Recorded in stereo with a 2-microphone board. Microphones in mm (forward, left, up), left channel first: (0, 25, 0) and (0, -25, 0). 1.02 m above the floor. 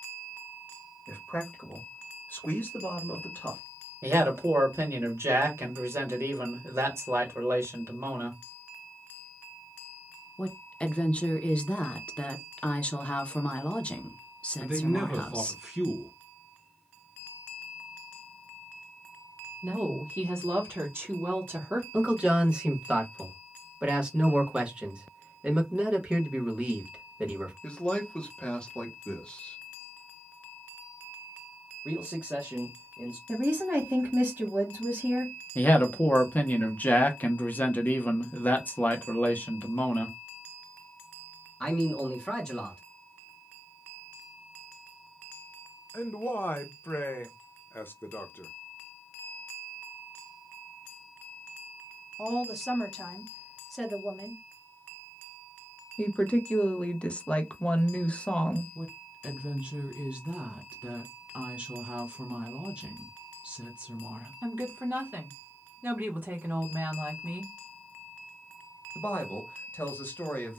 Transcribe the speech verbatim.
If practicable, squeeze the bottom of the tuft. He had a poor opinion of Jack and resented even that slight relation to Mona. What adventure is that that I shall have for my lodging? Said Sir Marhaus. They never thought of fuel. No, he has loved her too well to hurt. Uncle John seemed thoughtful, but asked no more questions, and McNutt appeared to be relieved that he were... His life was passed like this. Real succession in... The reason I think Mister Woods was here... He had a poor opinion of Jack and resented even that slight relation to Mona. I mean only Fragelot. And why, pray? Asked the doctor. All the summertime, said the woman. He particularly disliked one new song. What adventure is that that I shall have for my lodging? Said Sir Marhaus. I'm good for nothing. Nobody will take an old man like me. The Bible tells the story of the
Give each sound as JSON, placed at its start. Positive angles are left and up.
{"t": 1.1, "sound": "a man speaking", "side_deg": 35, "distance_m": 0.9}
{"t": 4.0, "sound": "a man speaking", "side_deg": -65, "distance_m": 1.0}
{"t": 10.4, "sound": "a woman speaking", "side_deg": 25, "distance_m": 0.5}
{"t": 14.6, "sound": "a man speaking", "side_deg": -10, "distance_m": 1.1}
{"t": 19.6, "sound": "a woman speaking", "side_deg": -45, "distance_m": 0.9}
{"t": 21.9, "sound": "a man speaking", "side_deg": -20, "distance_m": 0.8}
{"t": 27.6, "sound": "a man speaking", "side_deg": 20, "distance_m": 0.9}
{"t": 31.9, "sound": "a man speaking", "side_deg": -25, "distance_m": 0.7}
{"t": 33.3, "sound": "a woman speaking", "side_deg": -35, "distance_m": 1.0}
{"t": 35.5, "sound": "a man speaking", "side_deg": 35, "distance_m": 0.5}
{"t": 41.6, "sound": "a man speaking", "side_deg": 15, "distance_m": 0.8}
{"t": 45.9, "sound": "a man speaking", "side_deg": 45, "distance_m": 0.5}
{"t": 52.2, "sound": "a woman speaking", "side_deg": 0, "distance_m": 0.8}
{"t": 56.0, "sound": "a woman speaking", "side_deg": 25, "distance_m": 0.5}
{"t": 58.8, "sound": "a woman speaking", "side_deg": -25, "distance_m": 1.2}
{"t": 64.4, "sound": "a woman speaking", "side_deg": -40, "distance_m": 0.8}
{"t": 69.0, "sound": "a woman speaking", "side_deg": 45, "distance_m": 0.8}